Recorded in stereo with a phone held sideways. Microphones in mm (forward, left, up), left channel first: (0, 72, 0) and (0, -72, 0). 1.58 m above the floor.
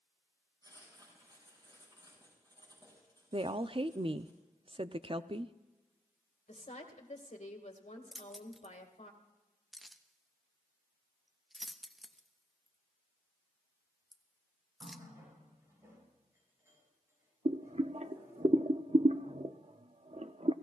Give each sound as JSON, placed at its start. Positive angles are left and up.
{"t": 0.6, "sound": "writing", "side_deg": -30, "distance_m": 7.0}
{"t": 3.3, "sound": "a woman speaking", "side_deg": -40, "distance_m": 0.5}
{"t": 6.5, "sound": "a woman speaking", "side_deg": 60, "distance_m": 1.9}
{"t": 8.1, "sound": "keys jangling", "side_deg": 0, "distance_m": 0.9}
{"t": 14.8, "sound": "a running tap", "side_deg": -20, "distance_m": 5.5}
{"t": 17.4, "sound": "boiling", "side_deg": -50, "distance_m": 0.5}